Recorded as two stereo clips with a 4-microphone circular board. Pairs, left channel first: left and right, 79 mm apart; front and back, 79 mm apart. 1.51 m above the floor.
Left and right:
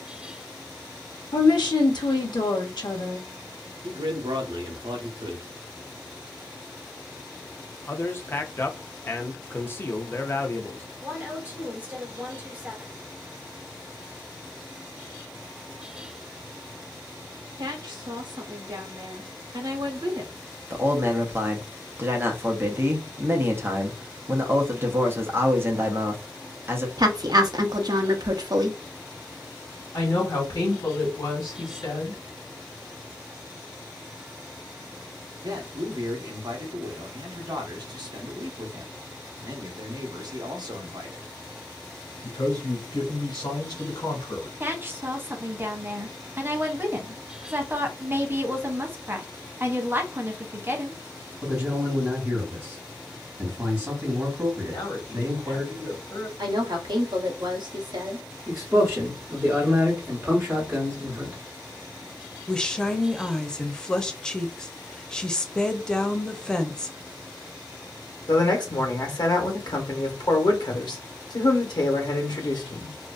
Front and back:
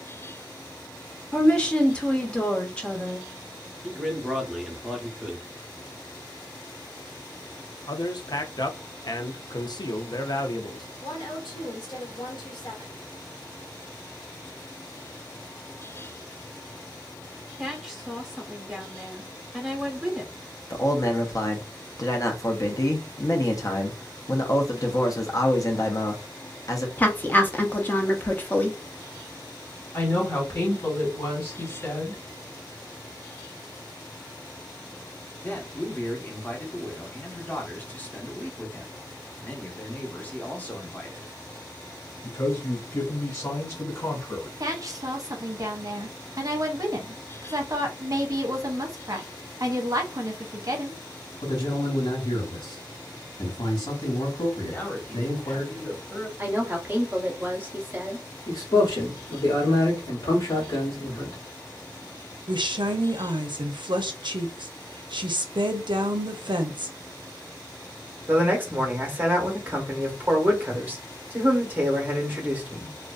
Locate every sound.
1.3 s a woman speaking: 75° left, 0.8 m
3.8 s a man speaking: 90° right, 0.6 m
7.9 s a man speaking: 30° left, 0.5 m
11.0 s a woman speaking: 20° right, 1.2 m
17.6 s a woman speaking: 95° right, 0.8 m
20.7 s a man speaking: 35° right, 0.7 m
27.0 s a woman speaking: 65° right, 0.5 m
29.9 s a woman speaking: 60° left, 1.6 m
35.4 s a man speaking: 65° right, 0.8 m
42.2 s a man speaking: 65° left, 1.4 m
44.6 s a woman speaking: 145° right, 0.7 m
51.4 s a man speaking: 20° right, 1.5 m
54.6 s a man speaking: 60° left, 1.5 m
56.4 s a woman speaking: 115° right, 0.8 m
58.5 s a man speaking: 20° right, 1.0 m
62.5 s a woman speaking: 170° left, 0.5 m
68.3 s a man speaking: 115° left, 1.0 m